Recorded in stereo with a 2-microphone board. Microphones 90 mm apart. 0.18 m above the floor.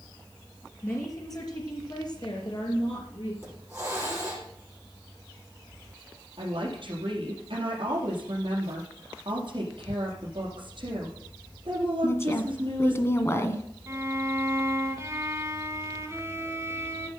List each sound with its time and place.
0.8 s a woman speaking: 35° left (ahead or behind), 2.5 m; by 3.3 s 60° left (ahead or behind), 4.5 m
3.4 s a hiss: 25° right (ahead or behind), 4.5 m
6.4 s a woman speaking: 60° right (ahead or behind), 4 m
12.0 s a woman speaking: 30° left (ahead or behind), 1.6 m
13.9 s a violin: 30° right (ahead or behind), 1.5 m